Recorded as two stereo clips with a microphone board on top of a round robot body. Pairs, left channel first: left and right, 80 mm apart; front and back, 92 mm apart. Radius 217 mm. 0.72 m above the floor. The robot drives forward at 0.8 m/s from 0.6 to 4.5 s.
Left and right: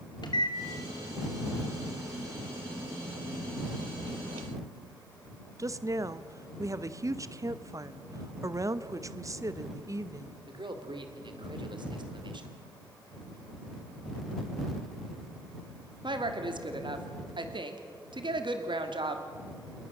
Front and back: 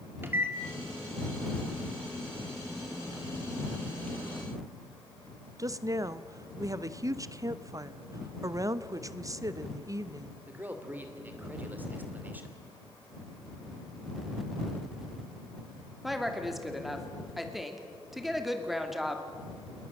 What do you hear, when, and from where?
0.2 s a microwave: 115° left, 3 m
5.6 s a woman speaking: 130° right, 1.1 m
10.5 s a man speaking: 110° right, 2.5 m
16.0 s a woman speaking: 95° right, 2.5 m